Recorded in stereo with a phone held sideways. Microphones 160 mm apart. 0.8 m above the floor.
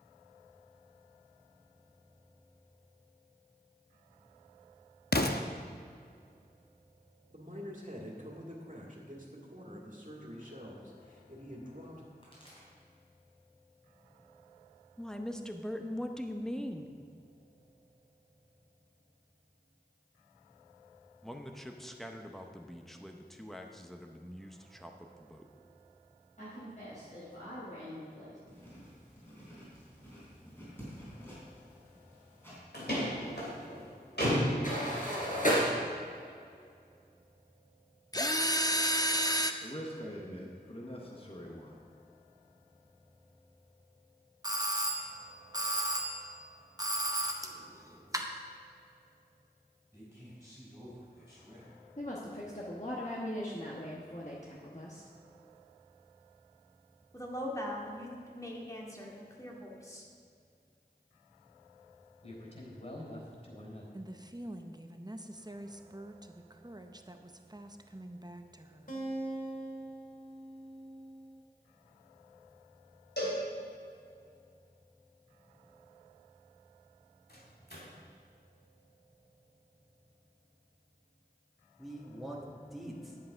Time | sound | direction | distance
5.1 | an explosion | 70° left (ahead or behind) | 0.6 m
7.3 | a man speaking | 50° right (ahead or behind) | 1.9 m
12.2 | a pop | 30° left (ahead or behind) | 3.5 m
15.0 | a woman speaking | 5° left (ahead or behind) | 0.6 m
21.2 | a man speaking | centre (ahead or behind) | 0.7 m
26.4 | a woman speaking | 45° left (ahead or behind) | 4 m
28.5 | writing | 15° left (ahead or behind) | 4 m
32.7 | a door slam | 80° left | 3 m
34.6 | a sliding door | 50° left (ahead or behind) | 3 m
38.1 | a drill | 20° left (ahead or behind) | 0.5 m
39.6 | a man speaking | 35° left (ahead or behind) | 1.1 m
44.4 | a doorbell | 25° right (ahead or behind) | 1.0 m
47.4 | a pop | 20° right (ahead or behind) | 0.7 m
49.9 | a man speaking | 5° right (ahead or behind) | 4 m
52.0 | a woman speaking | 45° left (ahead or behind) | 1.1 m
57.1 | a woman speaking | 20° left (ahead or behind) | 1.7 m
62.2 | a man speaking | 40° left (ahead or behind) | 4 m
63.9 | a woman speaking | 25° right (ahead or behind) | 0.6 m
68.9 | a guitar | 55° left (ahead or behind) | 1.6 m
73.2 | a cowbell | 85° left | 3 m
77.3 | a microwave | 70° left (ahead or behind) | 2 m
81.8 | a man speaking | centre (ahead or behind) | 1.4 m